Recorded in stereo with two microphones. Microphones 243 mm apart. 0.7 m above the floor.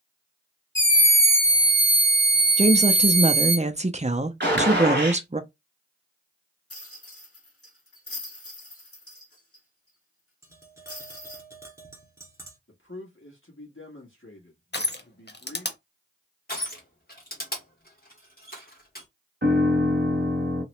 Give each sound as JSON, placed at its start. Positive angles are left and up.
{"t": 0.8, "sound": "a scream", "side_deg": 15, "distance_m": 2.0}
{"t": 2.6, "sound": "a woman speaking", "side_deg": -30, "distance_m": 0.5}
{"t": 4.4, "sound": "a gunshot", "side_deg": -45, "distance_m": 1.4}
{"t": 6.7, "sound": "a rattle", "side_deg": 65, "distance_m": 1.3}
{"t": 10.4, "sound": "tapping", "side_deg": -10, "distance_m": 1.6}
{"t": 12.7, "sound": "a man speaking", "side_deg": 55, "distance_m": 1.4}
{"t": 14.7, "sound": "crushing", "side_deg": 45, "distance_m": 0.7}
{"t": 16.5, "sound": "crushing", "side_deg": 40, "distance_m": 1.8}
{"t": 19.4, "sound": "a piano", "side_deg": -45, "distance_m": 0.9}